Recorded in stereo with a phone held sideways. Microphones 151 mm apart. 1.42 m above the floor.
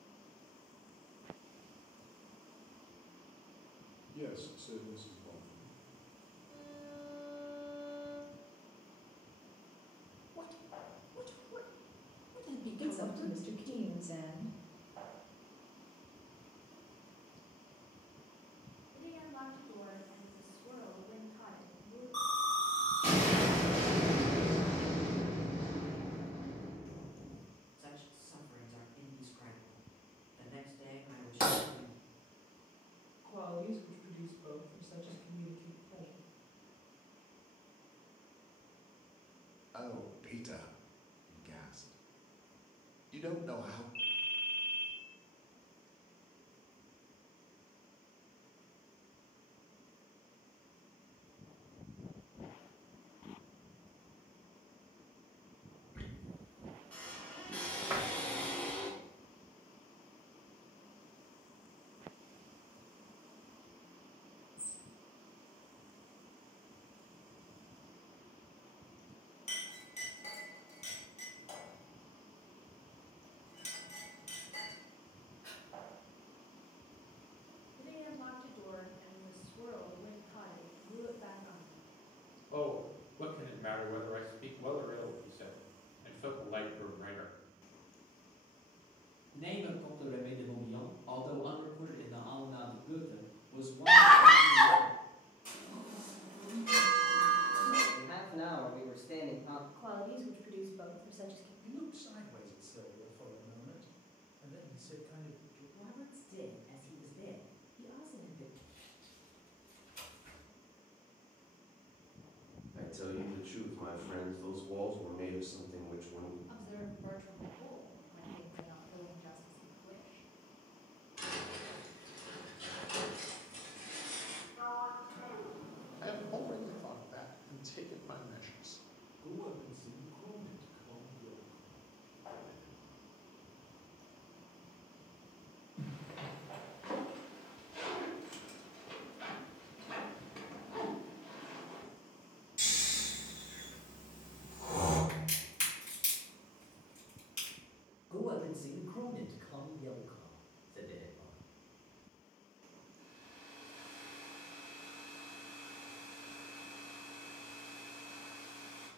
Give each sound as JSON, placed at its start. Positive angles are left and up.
{"t": 4.1, "sound": "a man speaking", "side_deg": 30, "distance_m": 1.0}
{"t": 6.5, "sound": "a violin", "side_deg": 35, "distance_m": 1.2}
{"t": 10.3, "sound": "a woman speaking", "side_deg": 30, "distance_m": 0.6}
{"t": 12.8, "sound": "a woman speaking", "side_deg": 40, "distance_m": 1.5}
{"t": 18.9, "sound": "a woman speaking", "side_deg": 75, "distance_m": 1.0}
{"t": 22.1, "sound": "an explosion", "side_deg": 45, "distance_m": 1.5}
{"t": 27.8, "sound": "a man speaking", "side_deg": 30, "distance_m": 1.8}
{"t": 31.4, "sound": "writing", "side_deg": 70, "distance_m": 1.6}
{"t": 33.2, "sound": "a woman speaking", "side_deg": 55, "distance_m": 2.0}
{"t": 35.1, "sound": "a snare drum", "side_deg": 35, "distance_m": 1.4}
{"t": 39.7, "sound": "a man speaking", "side_deg": -5, "distance_m": 0.6}
{"t": 44.0, "sound": "a ringtone", "side_deg": 10, "distance_m": 0.8}
{"t": 56.0, "sound": "a squeak", "side_deg": 10, "distance_m": 0.6}
{"t": 57.9, "sound": "a door slam", "side_deg": -10, "distance_m": 0.6}
{"t": 64.6, "sound": "a bird", "side_deg": 75, "distance_m": 1.5}
{"t": 69.5, "sound": "a clink", "side_deg": 45, "distance_m": 1.0}
{"t": 75.4, "sound": "breathing", "side_deg": 20, "distance_m": 1.2}
{"t": 77.8, "sound": "a woman speaking", "side_deg": 30, "distance_m": 1.1}
{"t": 82.5, "sound": "a man speaking", "side_deg": 55, "distance_m": 1.4}
{"t": 89.3, "sound": "a man speaking", "side_deg": 40, "distance_m": 1.7}
{"t": 93.9, "sound": "a scream", "side_deg": 5, "distance_m": 0.5}
{"t": 95.5, "sound": "a chime", "side_deg": 70, "distance_m": 1.7}
{"t": 97.9, "sound": "a man speaking", "side_deg": 75, "distance_m": 1.6}
{"t": 99.7, "sound": "a woman speaking", "side_deg": -10, "distance_m": 0.8}
{"t": 101.6, "sound": "a man speaking", "side_deg": -5, "distance_m": 1.1}
{"t": 105.7, "sound": "a woman speaking", "side_deg": 80, "distance_m": 1.5}
{"t": 108.5, "sound": "sawing", "side_deg": 65, "distance_m": 1.9}
{"t": 112.8, "sound": "a man speaking", "side_deg": 0, "distance_m": 1.0}
{"t": 116.5, "sound": "a woman speaking", "side_deg": 60, "distance_m": 1.0}
{"t": 121.2, "sound": "footsteps", "side_deg": 0, "distance_m": 1.5}
{"t": 124.6, "sound": "a sliding door", "side_deg": 45, "distance_m": 2.0}
{"t": 126.0, "sound": "a man speaking", "side_deg": 20, "distance_m": 0.5}
{"t": 129.2, "sound": "a man speaking", "side_deg": -30, "distance_m": 0.8}
{"t": 135.8, "sound": "a zipper", "side_deg": 5, "distance_m": 1.2}
{"t": 142.6, "sound": "snoring", "side_deg": 60, "distance_m": 1.1}
{"t": 145.1, "sound": "a crack", "side_deg": 55, "distance_m": 1.7}
{"t": 148.1, "sound": "a man speaking", "side_deg": 30, "distance_m": 1.4}
{"t": 153.0, "sound": "a hair dryer", "side_deg": 55, "distance_m": 1.5}